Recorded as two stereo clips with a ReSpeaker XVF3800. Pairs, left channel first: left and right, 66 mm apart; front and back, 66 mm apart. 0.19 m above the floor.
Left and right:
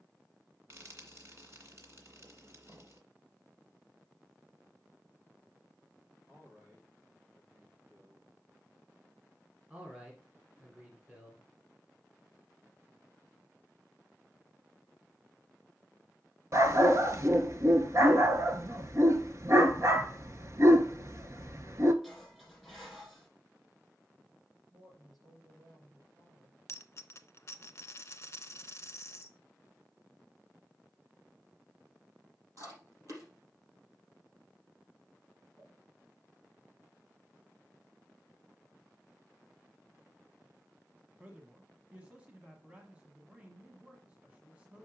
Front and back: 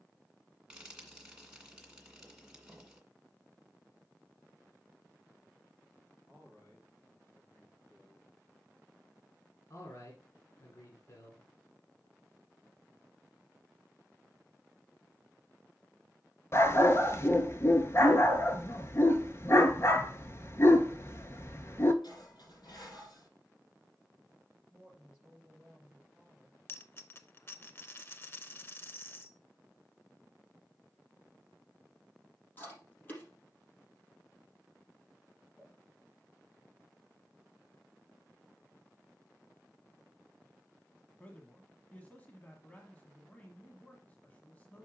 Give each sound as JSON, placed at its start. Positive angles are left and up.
{"t": 0.7, "sound": "frying", "azimuth_deg": -105, "distance_m": 2.0}
{"t": 6.3, "sound": "a man speaking", "azimuth_deg": -50, "distance_m": 5.5}
{"t": 9.7, "sound": "a man speaking", "azimuth_deg": -25, "distance_m": 1.8}
{"t": 16.5, "sound": "a dog barking", "azimuth_deg": -50, "distance_m": 0.8}
{"t": 22.0, "sound": "dishes clattering", "azimuth_deg": -5, "distance_m": 4.5}
{"t": 24.7, "sound": "a woman speaking", "azimuth_deg": -100, "distance_m": 4.0}
{"t": 26.7, "sound": "a dropped coin", "azimuth_deg": 50, "distance_m": 0.6}
{"t": 32.6, "sound": "chewing", "azimuth_deg": -60, "distance_m": 3.5}
{"t": 35.6, "sound": "a pop", "azimuth_deg": -110, "distance_m": 3.5}
{"t": 41.2, "sound": "a man speaking", "azimuth_deg": -40, "distance_m": 1.2}